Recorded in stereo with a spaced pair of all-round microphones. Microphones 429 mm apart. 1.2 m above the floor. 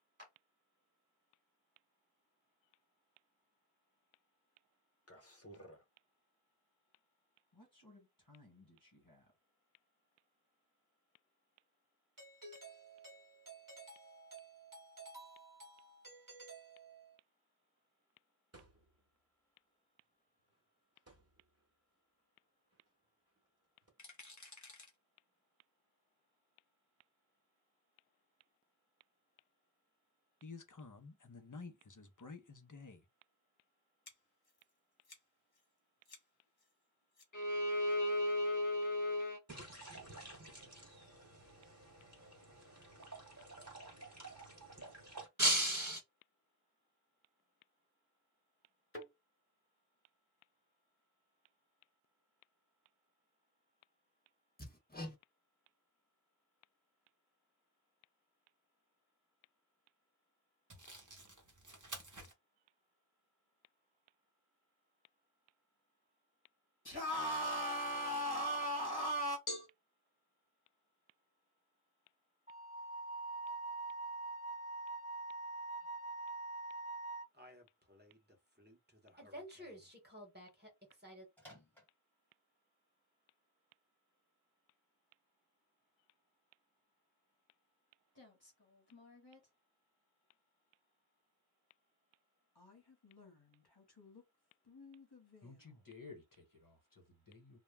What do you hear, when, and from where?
0.2 s a clap: 25° right (ahead or behind), 1.2 m
5.1 s a man speaking: 35° left (ahead or behind), 0.8 m
7.5 s a man speaking: 60° left (ahead or behind), 1.3 m
12.2 s a doorbell: 50° right (ahead or behind), 1.0 m
18.5 s a thud: 35° right (ahead or behind), 1.0 m
24.0 s a rattle: 40° left (ahead or behind), 0.7 m
30.4 s a man speaking: 45° left (ahead or behind), 0.5 m
34.1 s scissors: 60° left (ahead or behind), 0.7 m
37.3 s a violin: 45° left (ahead or behind), 0.7 m
39.5 s a splash: 40° right (ahead or behind), 1.1 m
45.4 s breaking glass: 40° right (ahead or behind), 1.4 m
48.9 s a thud: 30° left (ahead or behind), 1.1 m
54.6 s hammering: 20° left (ahead or behind), 0.9 m
60.7 s sawing: 45° right (ahead or behind), 0.7 m
66.8 s a scream: 60° left (ahead or behind), 1.1 m
69.5 s a cowbell: 60° left (ahead or behind), 0.7 m
72.5 s a flute: 30° left (ahead or behind), 1.1 m
77.3 s a man speaking: 25° right (ahead or behind), 0.8 m
79.2 s a woman speaking: 25° right (ahead or behind), 1.1 m
81.4 s a microwave: 5° left (ahead or behind), 0.9 m
88.2 s a woman speaking: 60° left (ahead or behind), 1.0 m
92.5 s a woman speaking: 60° left (ahead or behind), 1.0 m
95.4 s a man speaking: 50° left (ahead or behind), 1.2 m